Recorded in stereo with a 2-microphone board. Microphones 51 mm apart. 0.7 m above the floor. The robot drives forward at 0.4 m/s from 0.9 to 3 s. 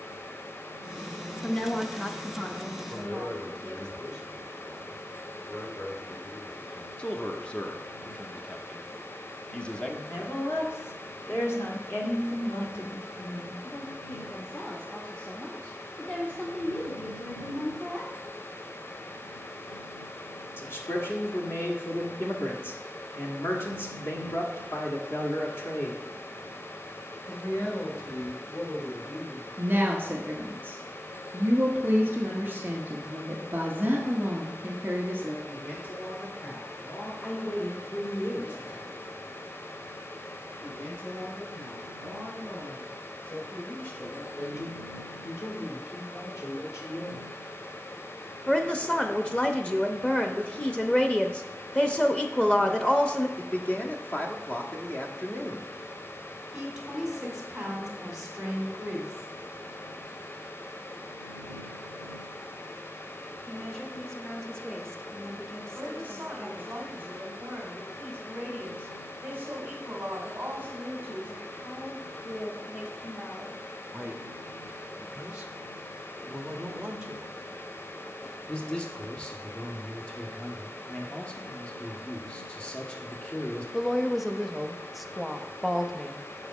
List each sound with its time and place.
1.4 s a woman speaking: 20° left (ahead or behind), 0.6 m; by 3.9 s 10° left (ahead or behind), 1.0 m
2.9 s a man speaking: 65° left (ahead or behind), 2 m; by 6.9 s 70° left (ahead or behind), 2 m
7.0 s a man speaking: 20° left (ahead or behind), 0.9 m
10.1 s a woman speaking: 60° left (ahead or behind), 1.6 m
13.6 s a woman speaking: 20° left (ahead or behind), 1.1 m
20.6 s a man speaking: 50° left (ahead or behind), 1.5 m
27.3 s a man speaking: 60° left (ahead or behind), 2.5 m
29.6 s a woman speaking: 45° right (ahead or behind), 1.6 m
35.5 s a man speaking: 50° left (ahead or behind), 2.5 m
37.2 s a woman speaking: 60° left (ahead or behind), 2.5 m
40.6 s a man speaking: 45° left (ahead or behind), 3 m
44.3 s a man speaking: 75° left (ahead or behind), 2 m
48.5 s a woman speaking: 20° left (ahead or behind), 0.6 m
53.4 s a man speaking: 35° left (ahead or behind), 0.9 m
56.5 s a woman speaking: 15° right (ahead or behind), 2.5 m
63.5 s a woman speaking: 10° left (ahead or behind), 1.1 m
65.7 s a woman speaking: 30° right (ahead or behind), 1.9 m
71.5 s a woman speaking: 20° left (ahead or behind), 1.3 m
73.9 s a man speaking: 20° right (ahead or behind), 0.9 m
78.5 s a man speaking: 30° left (ahead or behind), 1.8 m
83.7 s a woman speaking: centre (ahead or behind), 0.5 m